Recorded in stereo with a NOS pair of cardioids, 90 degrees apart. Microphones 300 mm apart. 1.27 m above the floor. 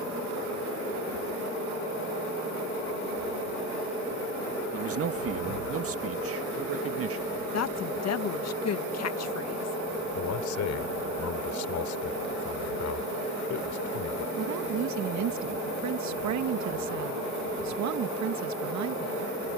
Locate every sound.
4.7 s a man speaking: 50° right
7.5 s a woman speaking: 60° left
10.2 s a man speaking: 70° left
14.4 s a woman speaking: 65° right